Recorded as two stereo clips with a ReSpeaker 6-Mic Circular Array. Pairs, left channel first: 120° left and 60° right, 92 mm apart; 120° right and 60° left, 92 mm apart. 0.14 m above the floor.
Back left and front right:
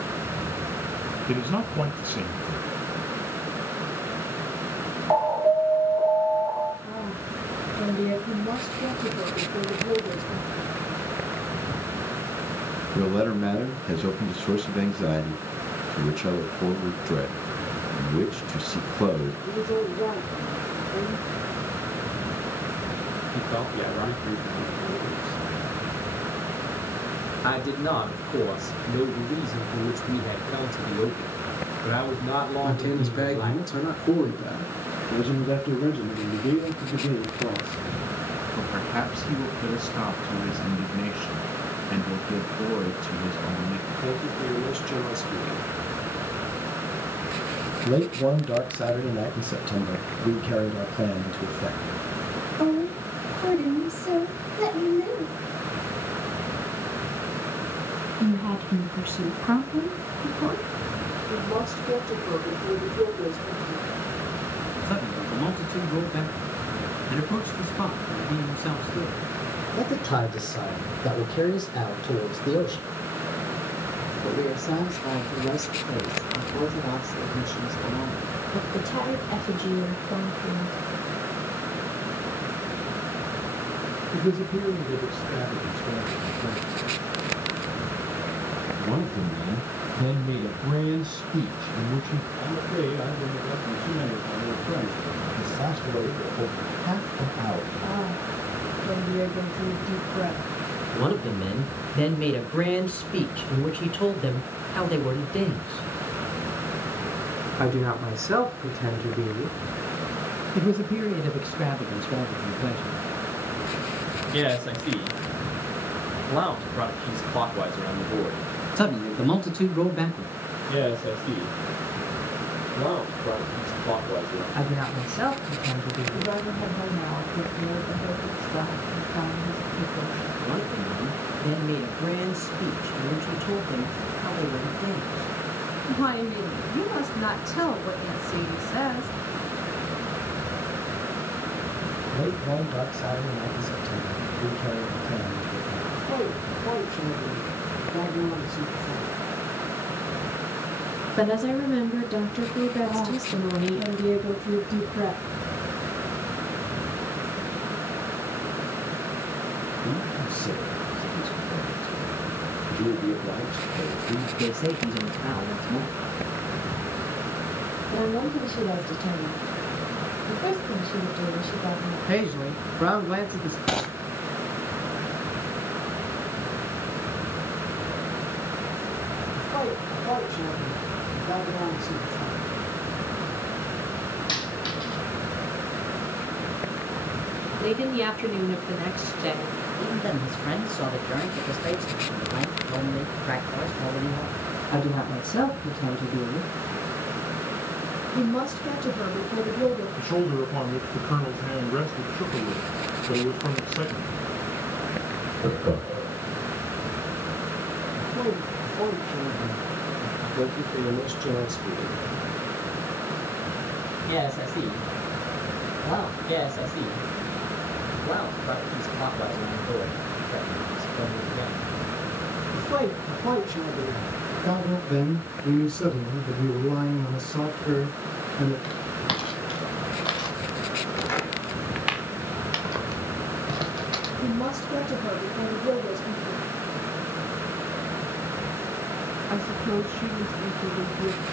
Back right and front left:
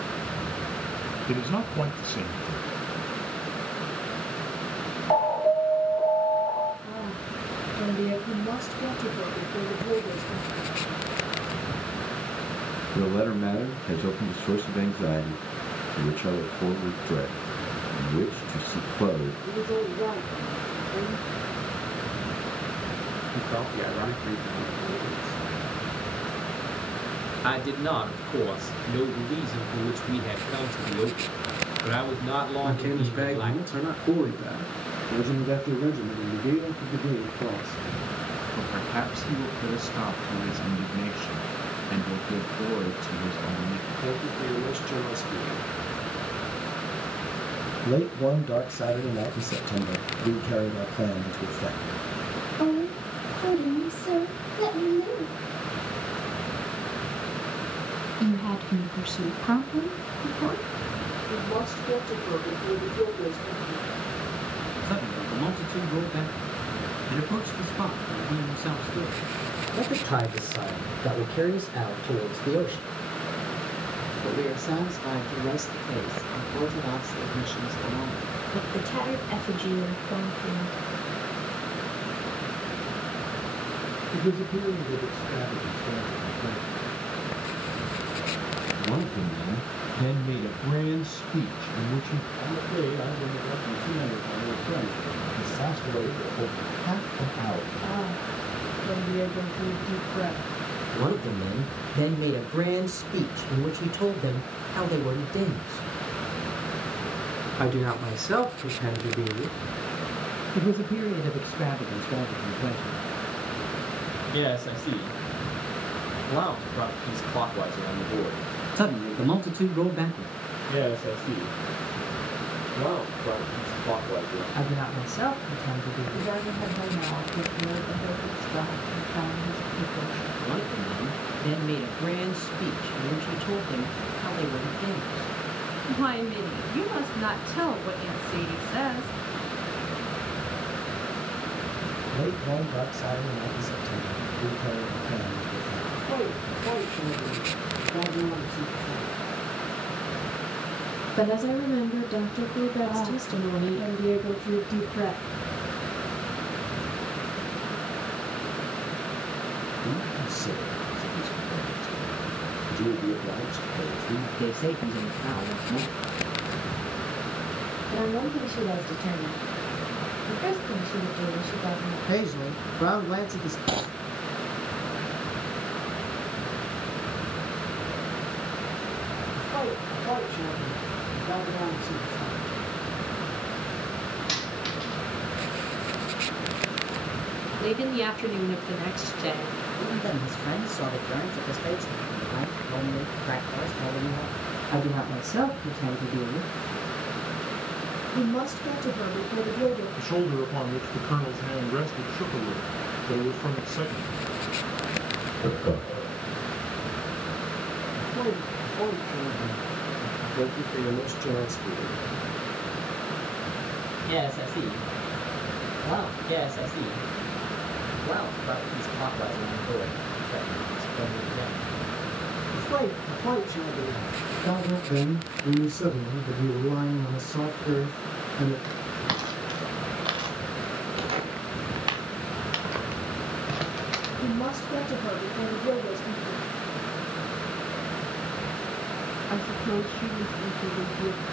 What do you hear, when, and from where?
1.3 s a man speaking: 75° right, 1.1 m
5.1 s an alarm: 105° right, 3.5 m
6.8 s a woman speaking: straight behind, 2.5 m
8.2 s a woman speaking: 75° right, 2 m
12.9 s a man speaking: 125° right, 1.1 m
19.4 s a woman speaking: 110° left, 1.5 m
23.3 s a man speaking: 105° left, 2.5 m
27.4 s a man speaking: 155° left, 1.8 m
32.6 s a man speaking: 120° left, 1.7 m
35.1 s a man speaking: 110° left, 3 m
38.6 s a man speaking: 10° right, 1.0 m
43.9 s a man speaking: straight ahead, 1.5 m
47.9 s a man speaking: 110° right, 1.3 m
52.6 s a woman speaking: 110° right, 3 m
58.2 s a woman speaking: 45° right, 1.2 m
61.3 s a woman speaking: 105° right, 3 m
64.8 s a man speaking: 90° left, 1.2 m
69.8 s a man speaking: 125° left, 2.5 m
74.2 s a woman speaking: 155° left, 2 m
78.5 s a woman speaking: 165° left, 3.5 m
84.1 s a man speaking: 150° right, 1.5 m
88.8 s a man speaking: 90° right, 4 m
92.3 s a man speaking: 155° right, 2.5 m
95.4 s a man speaking: 90° right, 4 m
97.8 s a woman speaking: 45° right, 1.4 m
100.9 s a man speaking: 55° left, 1.3 m
107.6 s a man speaking: 20° right, 1.5 m
110.5 s a man speaking: 95° right, 1.1 m
114.3 s a man speaking: 130° right, 1.8 m
118.8 s a man speaking: 70° left, 1.1 m
120.7 s a man speaking: 110° left, 2 m
124.5 s a man speaking: 125° right, 2 m
126.1 s a woman speaking: 155° left, 3.5 m
130.4 s a man speaking: 50° right, 1.1 m
135.9 s a woman speaking: 125° left, 1.5 m
142.1 s a man speaking: 45° left, 1.3 m
145.9 s a man speaking: 170° left, 3.5 m
151.2 s a woman speaking: 150° right, 1.8 m
152.8 s a woman speaking: 30° right, 1.3 m
159.8 s a man speaking: 165° right, 2 m
164.4 s a man speaking: 80° right, 1.3 m
167.9 s a woman speaking: 135° left, 3 m
172.1 s a man speaking: 125° right, 1.5 m
173.7 s crushing: 40° left, 1.0 m
179.4 s a man speaking: 170° left, 3.5 m
184.3 s a dropped coin: 155° left, 2.5 m
187.6 s a woman speaking: 15° right, 1.6 m
189.8 s a man speaking: 165° right, 1.9 m
194.7 s a man speaking: 110° left, 2.5 m
198.2 s a woman speaking: 160° right, 2.5 m
200.0 s a man speaking: 165° left, 1.1 m
205.4 s laughter: 100° right, 3.5 m
208.0 s a man speaking: 65° right, 1.6 m
210.2 s a man speaking: 70° right, 1.9 m
214.1 s a man speaking: 175° left, 4 m
216.3 s a man speaking: 100° left, 1.9 m
222.5 s a man speaking: 85° right, 1.8 m
224.9 s a man speaking: 45° left, 1.4 m
228.6 s footsteps: 110° left, 2 m; by 234.1 s 25° right, 2 m
234.2 s a woman speaking: 95° right, 2.0 m
239.3 s a woman speaking: 65° right, 1.1 m